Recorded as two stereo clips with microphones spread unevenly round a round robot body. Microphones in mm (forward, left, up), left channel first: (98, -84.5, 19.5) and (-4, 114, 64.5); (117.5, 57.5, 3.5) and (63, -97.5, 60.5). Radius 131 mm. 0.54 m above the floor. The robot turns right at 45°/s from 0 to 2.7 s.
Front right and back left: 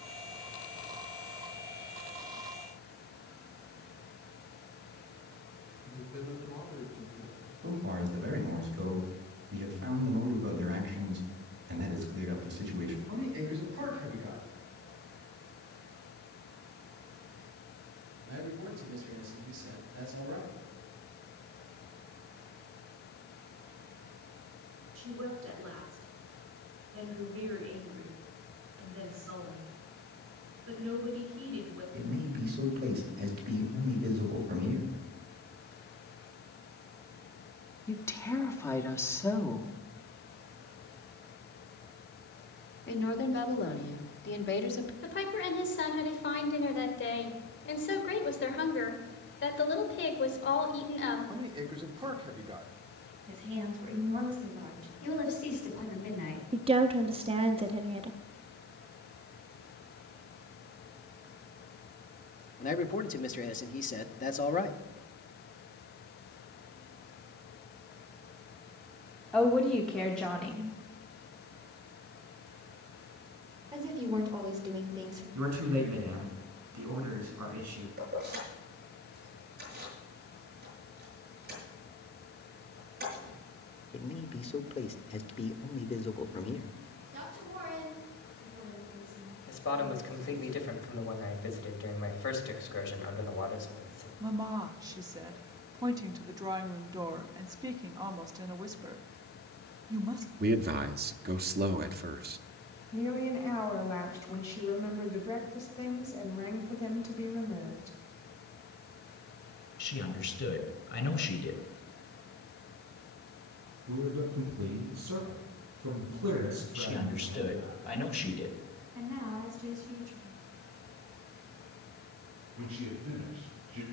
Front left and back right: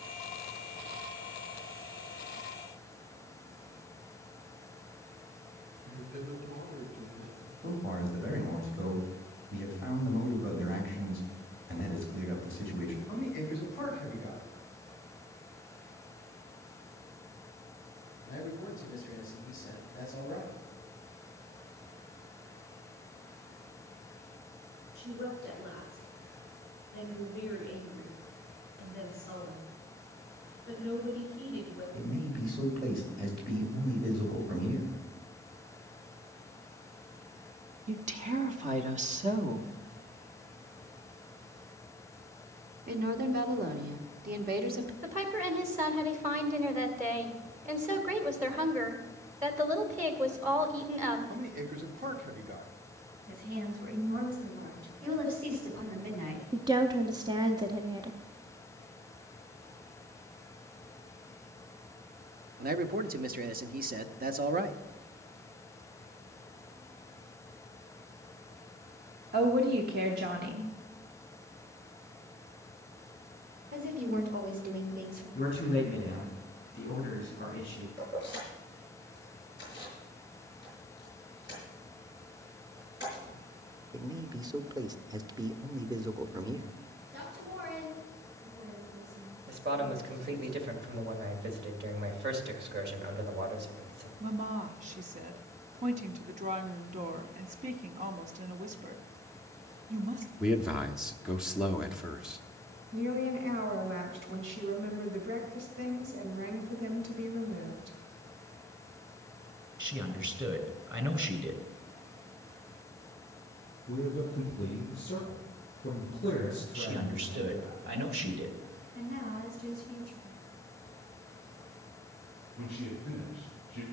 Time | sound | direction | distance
5.8 | a woman speaking | 135° right | 3.5 m
7.6 | a man speaking | 165° left | 3 m
13.1 | a man speaking | 150° left | 5.5 m
18.2 | a man speaking | 140° left | 5 m
24.9 | a woman speaking | 155° left | 6 m
31.9 | a man speaking | 175° left | 3 m
37.9 | a woman speaking | 90° right | 1.2 m
42.9 | a woman speaking | 75° right | 1.7 m
45.0 | a woman speaking | 60° right | 2.5 m
51.3 | a man speaking | 165° right | 1.1 m
53.3 | a woman speaking | 170° right | 3.5 m
55.0 | a woman speaking | 70° right | 4 m
56.5 | a woman speaking | 175° left | 0.6 m
62.6 | a man speaking | 75° right | 0.9 m
69.3 | a woman speaking | 135° right | 1.0 m
73.7 | a woman speaking | 165° right | 1.9 m
75.3 | a man speaking | 135° left | 6 m
78.0 | keys jangling | 175° left | 6 m
83.9 | a man speaking | 30° right | 1.0 m
87.1 | a woman speaking | 175° left | 4 m
89.5 | a man speaking | 90° right | 2.5 m
94.2 | a woman speaking | 160° right | 0.9 m
100.4 | a man speaking | 135° left | 0.7 m
102.9 | a woman speaking | 135° right | 2.5 m
109.8 | a man speaking | 40° right | 3 m
113.9 | a man speaking | 125° left | 7 m
116.7 | a man speaking | 120° right | 2.5 m
119.0 | a woman speaking | 165° right | 4.5 m
122.6 | a man speaking | 155° left | 6 m